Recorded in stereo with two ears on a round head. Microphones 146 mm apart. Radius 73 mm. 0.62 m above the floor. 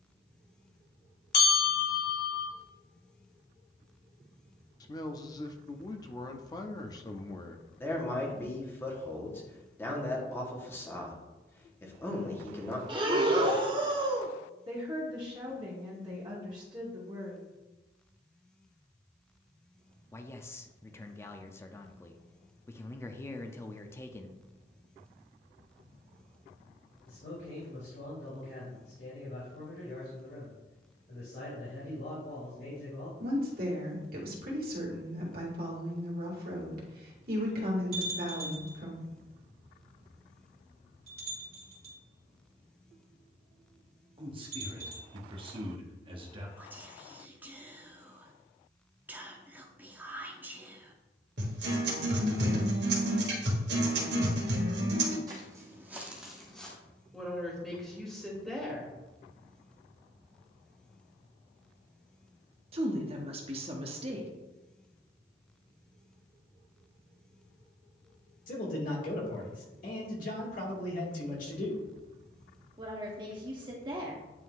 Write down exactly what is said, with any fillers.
Smells as if the woods were on fire somewhere. There might be footholds down that awful facade. If only he could not get inside. They heard the shouting and they understood the word. Why, yes, returned Galliard sardonically. We can linger here until we are taken. The smoke came from a strong double cabin, standing about four hundred yards from the road, with the side of the heavy log walls gazing all... Once there, it was pretty certain that by following the rough road, he would come into the valley from... Good spirit, he pursued as Death... Whatever you do, don't look behind you. What on earth makes you sit there? Truly, there must be some mistake. Sybil did not go to parties, and John probably had too much to do. What on earth makes you sit there?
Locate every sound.
1.3 s a bell: 50° left (ahead or behind), 1.6 m
4.8 s a man speaking: 25° left (ahead or behind), 0.5 m
7.8 s a man speaking: 15° left (ahead or behind), 1.3 m
12.9 s breathing: 30° right (ahead or behind), 0.8 m
14.7 s a woman speaking: 25° right (ahead or behind), 1.4 m
20.1 s a man speaking: 15° left (ahead or behind), 0.6 m
27.1 s a man speaking: 65° left (ahead or behind), 3 m
33.2 s a woman speaking: 60° right (ahead or behind), 2 m
37.9 s a bell: 40° right (ahead or behind), 2 m
44.2 s a man speaking: 35° right (ahead or behind), 1.0 m
46.6 s whispering: 10° right (ahead or behind), 1.0 m
51.4 s a guitar: 75° right (ahead or behind), 1.8 m
55.3 s footsteps: 25° right (ahead or behind), 1.5 m; by 56.8 s 5° left (ahead or behind), 1.5 m
57.1 s a woman speaking: centre (ahead or behind), 1.7 m
62.7 s a woman speaking: 35° right (ahead or behind), 0.9 m
68.5 s a man speaking: 55° left (ahead or behind), 2 m
72.8 s a woman speaking: 30° right (ahead or behind), 0.9 m